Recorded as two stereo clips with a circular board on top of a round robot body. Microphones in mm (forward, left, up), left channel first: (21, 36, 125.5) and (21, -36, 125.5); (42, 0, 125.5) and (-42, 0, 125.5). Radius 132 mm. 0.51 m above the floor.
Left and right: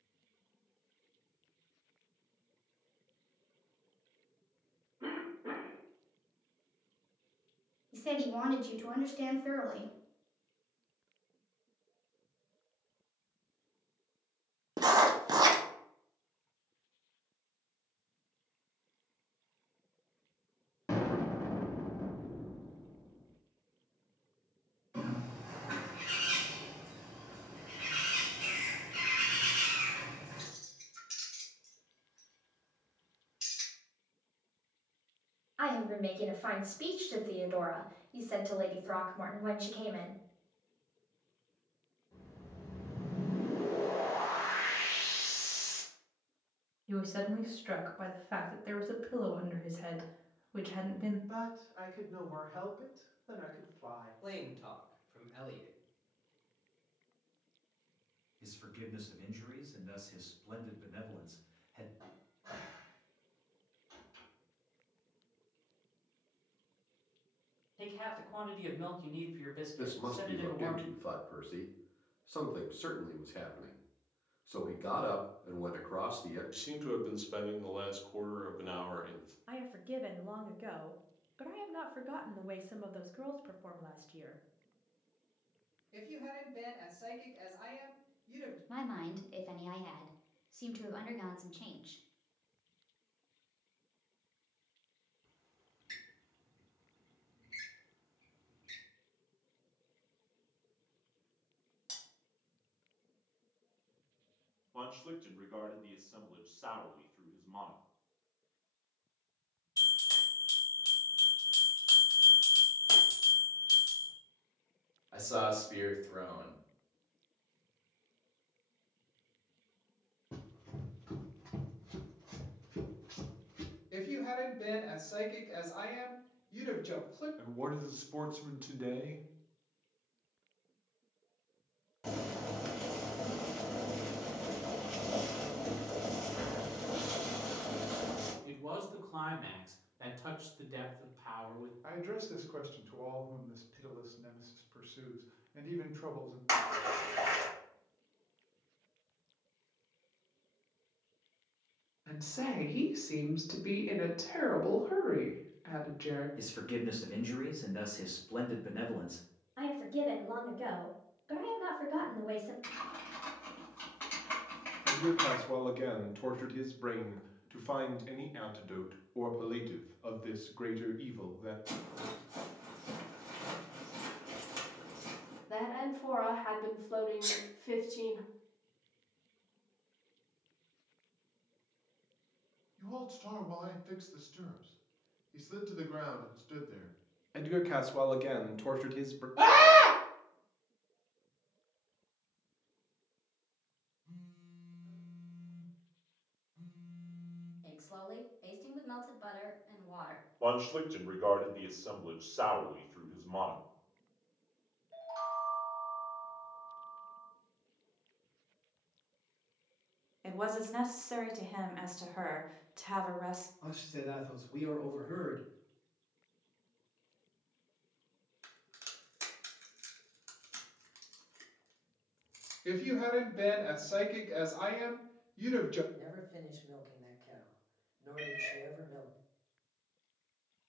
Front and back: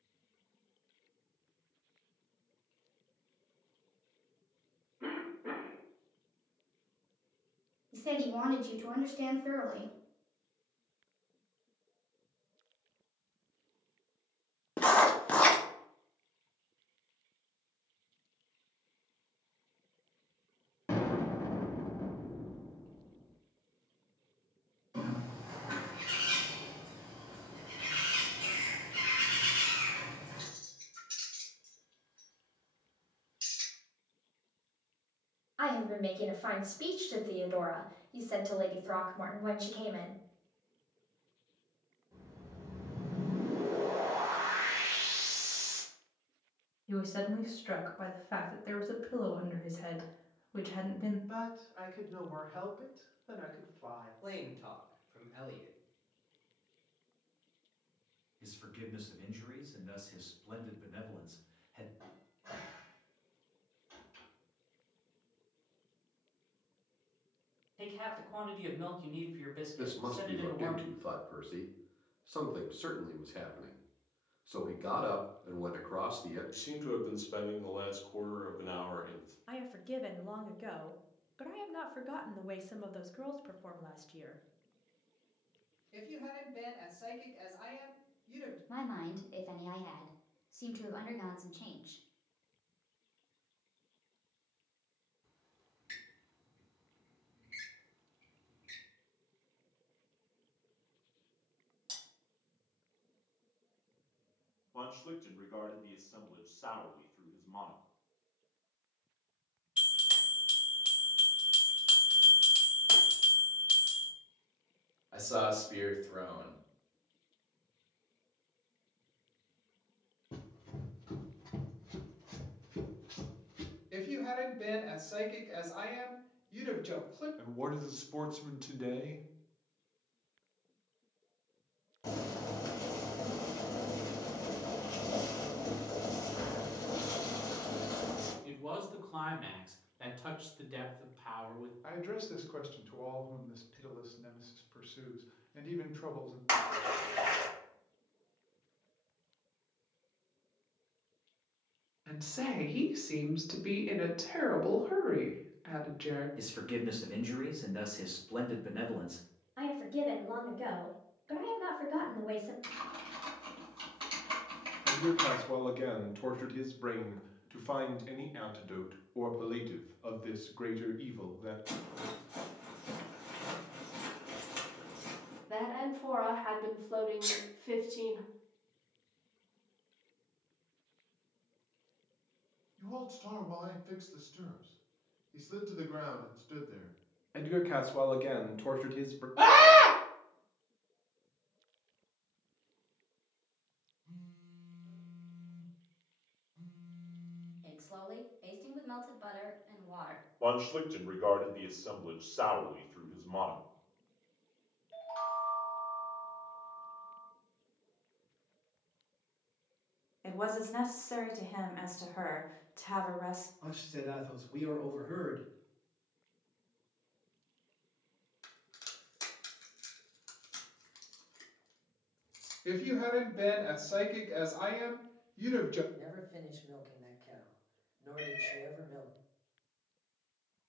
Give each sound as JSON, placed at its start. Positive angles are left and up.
{"t": 5.0, "sound": "a cough", "azimuth_deg": -115, "distance_m": 1.8}
{"t": 7.9, "sound": "a woman speaking", "azimuth_deg": -170, "distance_m": 1.7}
{"t": 14.8, "sound": "writing", "azimuth_deg": -70, "distance_m": 0.5}
{"t": 20.9, "sound": "an explosion", "azimuth_deg": 50, "distance_m": 1.0}
{"t": 24.9, "sound": "a bird", "azimuth_deg": -150, "distance_m": 2.0}
{"t": 30.4, "sound": "keys jangling", "azimuth_deg": -175, "distance_m": 1.3}
{"t": 35.6, "sound": "a woman speaking", "azimuth_deg": -155, "distance_m": 1.4}
{"t": 42.1, "sound": "a whoosh", "azimuth_deg": 130, "distance_m": 0.8}
{"t": 46.9, "sound": "a woman speaking", "azimuth_deg": -35, "distance_m": 1.1}
{"t": 51.3, "sound": "a woman speaking", "azimuth_deg": -120, "distance_m": 1.9}
{"t": 54.2, "sound": "a man speaking", "azimuth_deg": 165, "distance_m": 1.5}
{"t": 58.4, "sound": "a man speaking", "azimuth_deg": -110, "distance_m": 1.9}
{"t": 62.0, "sound": "a cupboard door", "azimuth_deg": -125, "distance_m": 1.6}
{"t": 67.8, "sound": "a man speaking", "azimuth_deg": 110, "distance_m": 1.2}
{"t": 69.8, "sound": "a man speaking", "azimuth_deg": 120, "distance_m": 1.0}
{"t": 76.5, "sound": "a man speaking", "azimuth_deg": -15, "distance_m": 0.8}
{"t": 79.5, "sound": "a woman speaking", "azimuth_deg": -85, "distance_m": 0.6}
{"t": 85.9, "sound": "a woman speaking", "azimuth_deg": -110, "distance_m": 1.5}
{"t": 88.7, "sound": "a woman speaking", "azimuth_deg": 20, "distance_m": 0.7}
{"t": 95.2, "sound": "a squeak", "azimuth_deg": -120, "distance_m": 1.8}
{"t": 101.9, "sound": "cutlery clinking", "azimuth_deg": -170, "distance_m": 1.0}
{"t": 104.7, "sound": "a man speaking", "azimuth_deg": -25, "distance_m": 1.1}
{"t": 109.8, "sound": "a bell", "azimuth_deg": 105, "distance_m": 1.2}
{"t": 115.1, "sound": "a man speaking", "azimuth_deg": -140, "distance_m": 1.3}
{"t": 120.3, "sound": "running footsteps", "azimuth_deg": 20, "distance_m": 0.8}
{"t": 123.9, "sound": "a woman speaking", "azimuth_deg": 100, "distance_m": 1.2}
{"t": 127.4, "sound": "a man speaking", "azimuth_deg": -115, "distance_m": 0.7}
{"t": 132.0, "sound": "boiling", "azimuth_deg": 5, "distance_m": 1.2}
{"t": 138.4, "sound": "a man speaking", "azimuth_deg": -110, "distance_m": 1.0}
{"t": 141.8, "sound": "a man speaking", "azimuth_deg": -65, "distance_m": 0.8}
{"t": 146.5, "sound": "a splash", "azimuth_deg": -125, "distance_m": 1.9}
{"t": 152.1, "sound": "a woman speaking", "azimuth_deg": 100, "distance_m": 1.1}
{"t": 156.4, "sound": "a man speaking", "azimuth_deg": 115, "distance_m": 0.8}
{"t": 159.6, "sound": "a woman speaking", "azimuth_deg": -125, "distance_m": 1.6}
{"t": 162.6, "sound": "typing on a keyboard", "azimuth_deg": 160, "distance_m": 0.7}
{"t": 164.8, "sound": "a man speaking", "azimuth_deg": 50, "distance_m": 0.8}
{"t": 171.7, "sound": "a rattle", "azimuth_deg": -110, "distance_m": 1.9}
{"t": 175.5, "sound": "a woman speaking", "azimuth_deg": 115, "distance_m": 1.0}
{"t": 177.2, "sound": "a sneeze", "azimuth_deg": -105, "distance_m": 1.5}
{"t": 182.8, "sound": "a man speaking", "azimuth_deg": -165, "distance_m": 1.3}
{"t": 187.3, "sound": "a man speaking", "azimuth_deg": 15, "distance_m": 0.7}
{"t": 189.4, "sound": "a scream", "azimuth_deg": -135, "distance_m": 1.7}
{"t": 194.1, "sound": "a phone buzzing", "azimuth_deg": -145, "distance_m": 1.1}
{"t": 197.6, "sound": "a woman speaking", "azimuth_deg": 125, "distance_m": 1.2}
{"t": 200.4, "sound": "a man speaking", "azimuth_deg": -150, "distance_m": 1.8}
{"t": 204.9, "sound": "a chime", "azimuth_deg": -75, "distance_m": 0.7}
{"t": 210.2, "sound": "a woman speaking", "azimuth_deg": -20, "distance_m": 0.8}
{"t": 213.6, "sound": "a man speaking", "azimuth_deg": 115, "distance_m": 1.3}
{"t": 218.4, "sound": "a crack", "azimuth_deg": -40, "distance_m": 0.7}
{"t": 222.7, "sound": "a woman speaking", "azimuth_deg": -165, "distance_m": 1.3}
{"t": 225.9, "sound": "a man speaking", "azimuth_deg": -130, "distance_m": 1.2}
{"t": 228.2, "sound": "a cat meowing", "azimuth_deg": -5, "distance_m": 0.8}